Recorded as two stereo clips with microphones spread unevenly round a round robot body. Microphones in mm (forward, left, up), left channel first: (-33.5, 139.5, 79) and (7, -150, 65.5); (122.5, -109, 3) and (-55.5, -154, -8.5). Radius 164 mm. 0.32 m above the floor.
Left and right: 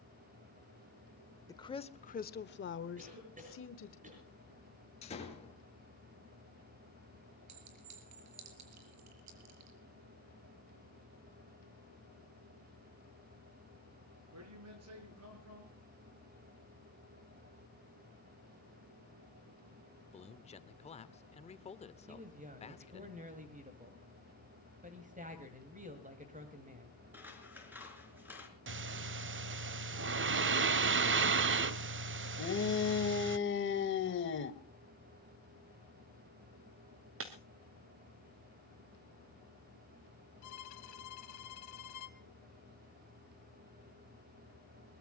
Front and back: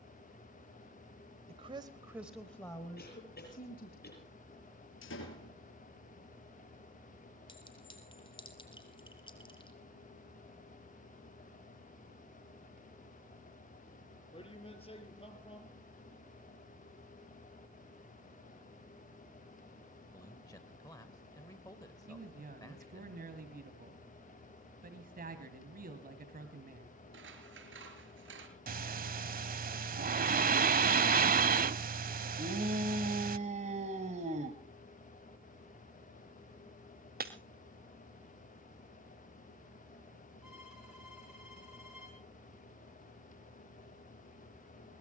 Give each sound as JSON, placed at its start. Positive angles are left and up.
{"t": 1.5, "sound": "a woman speaking", "azimuth_deg": 175, "distance_m": 1.5}
{"t": 3.0, "sound": "a cough", "azimuth_deg": -15, "distance_m": 7.0}
{"t": 5.0, "sound": "a door slam", "azimuth_deg": 30, "distance_m": 5.5}
{"t": 7.5, "sound": "a clink", "azimuth_deg": -50, "distance_m": 4.5}
{"t": 14.3, "sound": "a man speaking", "azimuth_deg": -45, "distance_m": 5.5}
{"t": 20.1, "sound": "a man speaking", "azimuth_deg": 65, "distance_m": 1.2}
{"t": 22.1, "sound": "a man speaking", "azimuth_deg": -140, "distance_m": 2.5}
{"t": 27.1, "sound": "scissors", "azimuth_deg": -165, "distance_m": 5.0}
{"t": 28.7, "sound": "breathing", "azimuth_deg": -130, "distance_m": 0.9}
{"t": 32.4, "sound": "a shout", "azimuth_deg": 140, "distance_m": 1.9}
{"t": 37.2, "sound": "breaking glass", "azimuth_deg": -130, "distance_m": 2.5}
{"t": 40.4, "sound": "a violin", "azimuth_deg": 110, "distance_m": 3.5}